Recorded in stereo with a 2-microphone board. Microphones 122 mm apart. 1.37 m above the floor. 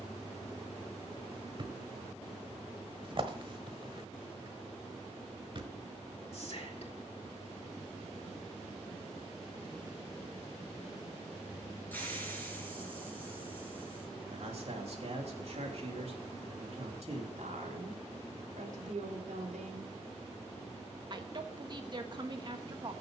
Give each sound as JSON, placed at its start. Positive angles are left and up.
{"t": 1.6, "sound": "a thud", "side_deg": -45, "distance_m": 1.5}
{"t": 6.3, "sound": "whispering", "side_deg": 55, "distance_m": 2.0}
{"t": 11.9, "sound": "a hiss", "side_deg": 15, "distance_m": 4.0}
{"t": 14.3, "sound": "a man speaking", "side_deg": -55, "distance_m": 3.0}
{"t": 17.4, "sound": "a woman speaking", "side_deg": -85, "distance_m": 3.0}
{"t": 21.1, "sound": "a woman speaking", "side_deg": -40, "distance_m": 1.4}